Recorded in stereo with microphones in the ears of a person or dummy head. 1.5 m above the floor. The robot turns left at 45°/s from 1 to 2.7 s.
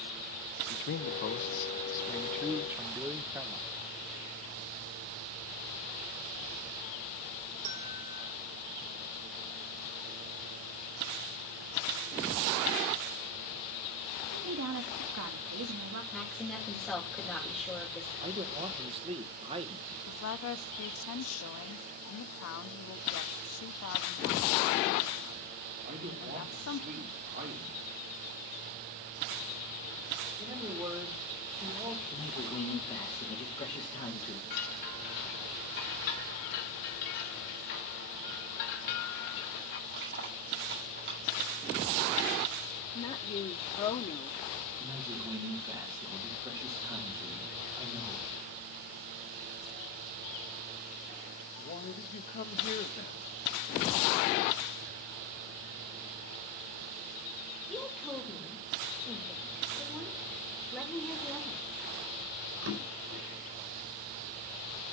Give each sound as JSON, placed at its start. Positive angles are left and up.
{"t": 0.7, "sound": "a man speaking", "azimuth_deg": 65, "distance_m": 0.7}
{"t": 7.6, "sound": "a bell", "side_deg": -35, "distance_m": 1.0}
{"t": 14.3, "sound": "a woman speaking", "side_deg": -80, "distance_m": 0.7}
{"t": 16.1, "sound": "a woman speaking", "side_deg": 5, "distance_m": 2.5}
{"t": 18.2, "sound": "a man speaking", "side_deg": -30, "distance_m": 1.1}
{"t": 19.9, "sound": "a woman speaking", "side_deg": 75, "distance_m": 0.6}
{"t": 25.9, "sound": "a man speaking", "side_deg": -50, "distance_m": 3.5}
{"t": 30.4, "sound": "a man speaking", "side_deg": -25, "distance_m": 3.0}
{"t": 32.1, "sound": "a man speaking", "side_deg": 35, "distance_m": 1.7}
{"t": 34.5, "sound": "a chime", "side_deg": 50, "distance_m": 1.0}
{"t": 39.9, "sound": "crushing", "side_deg": -65, "distance_m": 6.0}
{"t": 43.0, "sound": "a woman speaking", "side_deg": 25, "distance_m": 0.5}
{"t": 44.8, "sound": "a man speaking", "side_deg": -25, "distance_m": 3.0}
{"t": 51.6, "sound": "a man speaking", "side_deg": 55, "distance_m": 1.5}
{"t": 57.7, "sound": "a woman speaking", "side_deg": 5, "distance_m": 2.5}
{"t": 62.6, "sound": "a drawer", "side_deg": -80, "distance_m": 3.5}